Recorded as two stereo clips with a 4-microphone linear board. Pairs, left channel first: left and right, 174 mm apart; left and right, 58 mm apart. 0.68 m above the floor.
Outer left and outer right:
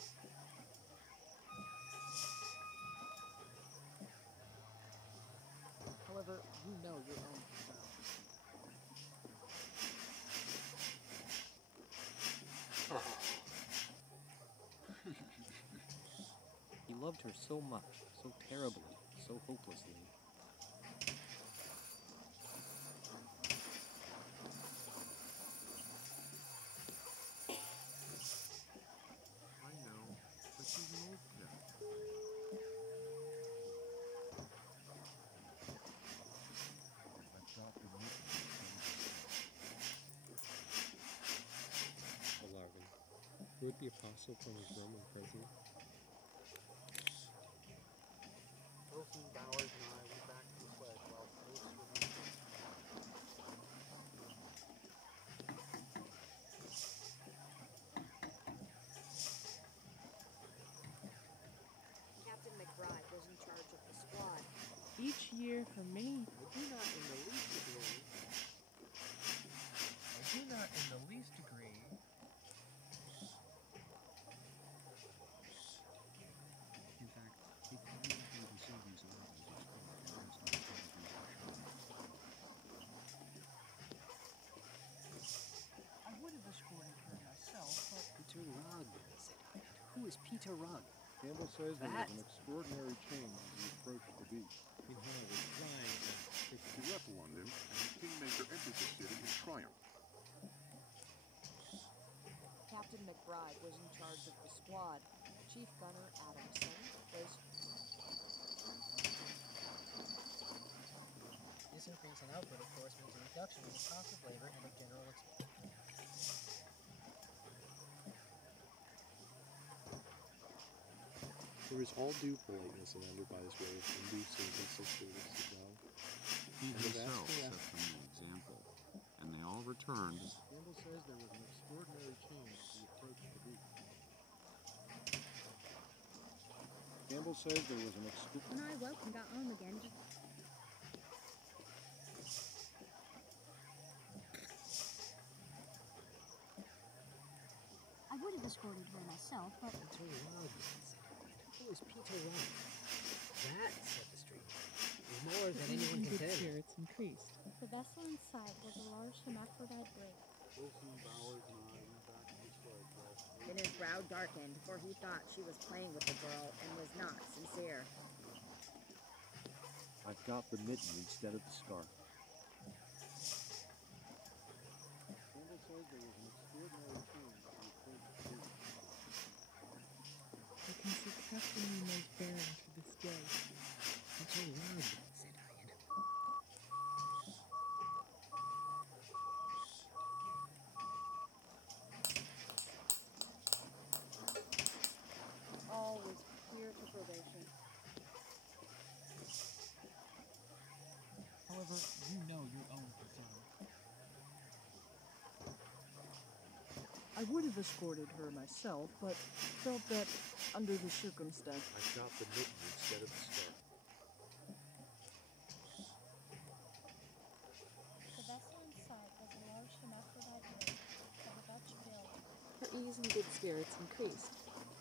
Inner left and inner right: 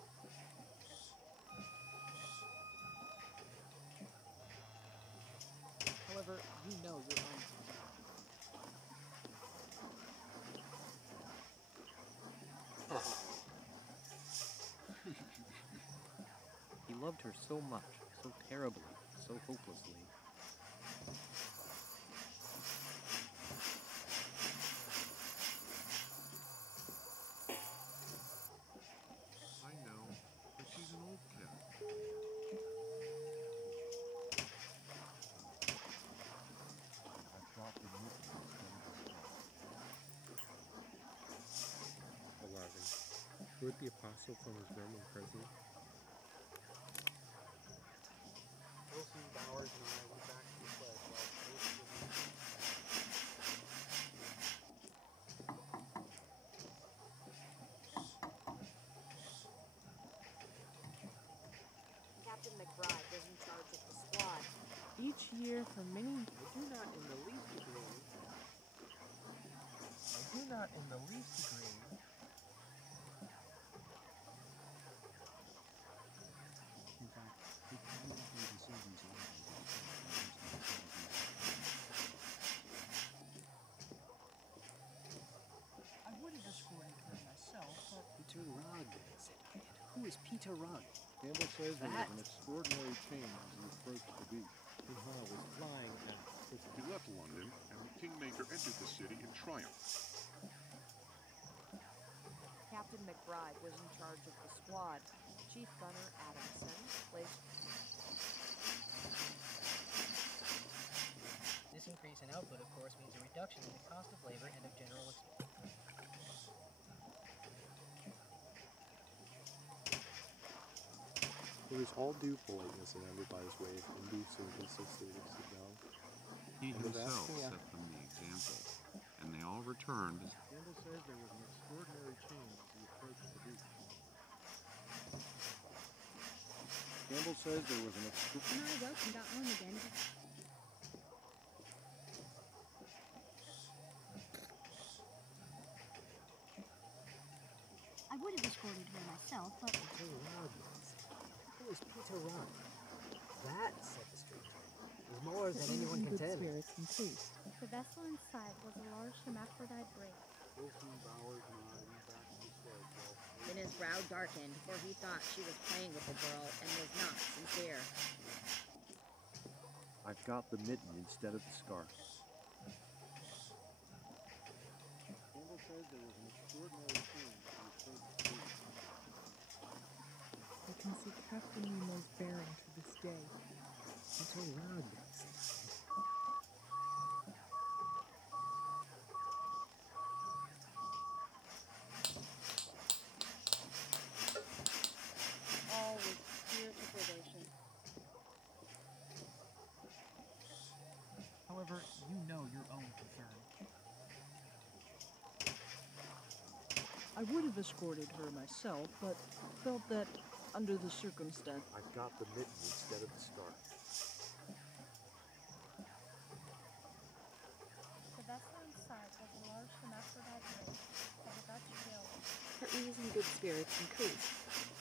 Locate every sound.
1.5 s a flute: 60° right (ahead or behind)
4.3 s a phone buzzing: 20° right (ahead or behind)
6.1 s a man speaking: 20° right (ahead or behind)
12.9 s laughter: centre (ahead or behind)
16.9 s a man speaking: 30° left (ahead or behind)
21.4 s a doorbell: 65° left (ahead or behind)
27.5 s a snare drum: 30° left (ahead or behind)
29.6 s a man speaking: 20° left (ahead or behind)
31.8 s an alarm: 80° right
37.3 s a man speaking: 75° left (ahead or behind)
39.9 s a dropped coin: 20° left (ahead or behind)
42.4 s a man speaking: 40° left (ahead or behind)
46.5 s a pop: 65° left (ahead or behind)
48.9 s a man speaking: 10° right (ahead or behind)
55.5 s knocking: 70° left (ahead or behind)
62.2 s a woman speaking: 55° left (ahead or behind)
65.0 s a woman speaking: 45° left (ahead or behind)
66.4 s a man speaking: 20° left (ahead or behind)
70.1 s a man speaking: 65° left (ahead or behind)
77.0 s a man speaking: 80° right
86.0 s a woman speaking: 5° right (ahead or behind)
88.2 s a man speaking: centre (ahead or behind)
91.2 s a man speaking: 5° right (ahead or behind)
94.9 s a man speaking: 80° left
96.8 s a man speaking: 15° right (ahead or behind)
102.7 s a woman speaking: 25° right (ahead or behind)
107.5 s a bell: 55° left (ahead or behind)
111.7 s a man speaking: 20° left (ahead or behind)
115.4 s a splash: 40° right (ahead or behind)
121.7 s a man speaking: 55° right (ahead or behind)
126.6 s a man speaking: 25° right (ahead or behind)
130.5 s a man speaking: 25° left (ahead or behind)
137.1 s a man speaking: 40° left (ahead or behind)
138.5 s a woman speaking: 5° left (ahead or behind)
144.3 s crushing: 85° right
148.1 s a woman speaking: 20° left (ahead or behind)
149.8 s a man speaking: 65° left (ahead or behind)
155.5 s a woman speaking: 85° right
157.6 s a woman speaking: 30° left (ahead or behind)
160.6 s a man speaking: 25° right (ahead or behind)
163.5 s a woman speaking: 10° left (ahead or behind)
170.0 s a man speaking: 35° right (ahead or behind)
175.3 s a man speaking: 50° left (ahead or behind)
180.7 s a woman speaking: 45° left (ahead or behind)
184.2 s a man speaking: 60° left (ahead or behind)
185.9 s a siren: 20° left (ahead or behind); by 191.3 s 10° left (ahead or behind)
192.0 s a pop: 15° right (ahead or behind)
194.3 s a cowbell: 60° right (ahead or behind)
195.7 s a woman speaking: 15° right (ahead or behind)
201.5 s a man speaking: 35° right (ahead or behind)
207.2 s a woman speaking: 15° left (ahead or behind)
211.7 s a man speaking: 70° right (ahead or behind)
218.2 s a woman speaking: 35° left (ahead or behind)
222.6 s a woman speaking: 20° right (ahead or behind)